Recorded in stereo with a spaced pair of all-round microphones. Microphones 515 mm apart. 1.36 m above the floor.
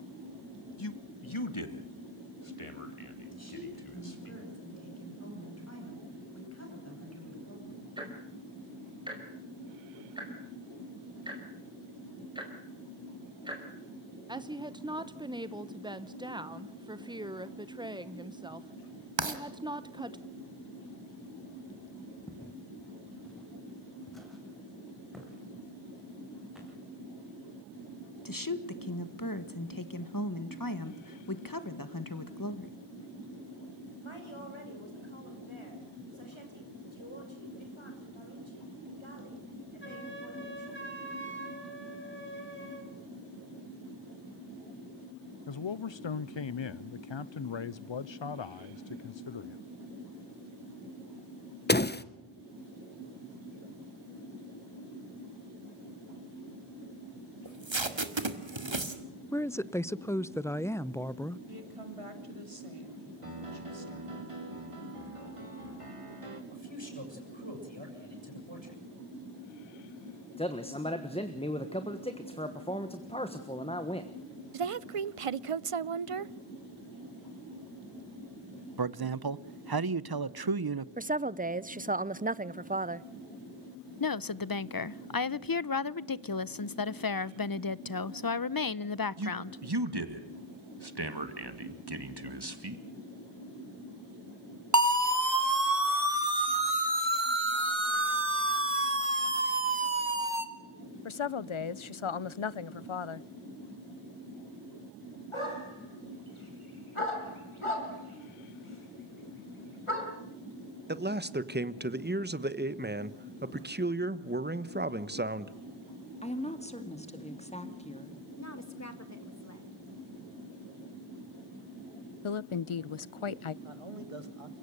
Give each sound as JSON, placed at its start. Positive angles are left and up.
{"t": 0.8, "sound": "a man speaking", "side_deg": 50, "distance_m": 1.6}
{"t": 3.3, "sound": "a woman speaking", "side_deg": 30, "distance_m": 8.5}
{"t": 8.0, "sound": "ticking", "side_deg": -10, "distance_m": 5.0}
{"t": 14.3, "sound": "a woman speaking", "side_deg": -10, "distance_m": 0.7}
{"t": 19.2, "sound": "writing", "side_deg": -55, "distance_m": 2.0}
{"t": 22.3, "sound": "footsteps", "side_deg": 5, "distance_m": 1.5}
{"t": 28.2, "sound": "a woman speaking", "side_deg": 40, "distance_m": 1.9}
{"t": 34.0, "sound": "a woman speaking", "side_deg": 65, "distance_m": 5.5}
{"t": 39.8, "sound": "a flute", "side_deg": 20, "distance_m": 4.5}
{"t": 45.5, "sound": "a man speaking", "side_deg": 60, "distance_m": 0.5}
{"t": 51.7, "sound": "a door slam", "side_deg": 20, "distance_m": 0.7}
{"t": 57.5, "sound": "tape being pulled", "side_deg": -60, "distance_m": 1.9}
{"t": 59.3, "sound": "a woman speaking", "side_deg": 5, "distance_m": 0.6}
{"t": 61.5, "sound": "a woman speaking", "side_deg": -85, "distance_m": 3.5}
{"t": 63.2, "sound": "a piano", "side_deg": -85, "distance_m": 3.0}
{"t": 66.5, "sound": "a man speaking", "side_deg": -55, "distance_m": 7.0}
{"t": 70.4, "sound": "a man speaking", "side_deg": 10, "distance_m": 1.4}
{"t": 74.5, "sound": "a woman speaking", "side_deg": -80, "distance_m": 0.7}
{"t": 78.8, "sound": "a man speaking", "side_deg": -45, "distance_m": 0.7}
{"t": 81.0, "sound": "a woman speaking", "side_deg": -15, "distance_m": 0.6}
{"t": 84.0, "sound": "a woman speaking", "side_deg": 45, "distance_m": 0.6}
{"t": 89.2, "sound": "a man speaking", "side_deg": -50, "distance_m": 2.0}
{"t": 94.7, "sound": "a siren", "side_deg": -30, "distance_m": 3.5}
{"t": 101.0, "sound": "a woman speaking", "side_deg": 65, "distance_m": 0.6}
{"t": 105.3, "sound": "a dog barking", "side_deg": 70, "distance_m": 4.5}
{"t": 110.9, "sound": "a man speaking", "side_deg": -20, "distance_m": 1.0}
{"t": 116.2, "sound": "a woman speaking", "side_deg": 10, "distance_m": 2.0}
{"t": 118.4, "sound": "a woman speaking", "side_deg": 30, "distance_m": 2.5}
{"t": 122.2, "sound": "a woman speaking", "side_deg": 70, "distance_m": 0.6}
{"t": 123.6, "sound": "a man speaking", "side_deg": -85, "distance_m": 2.5}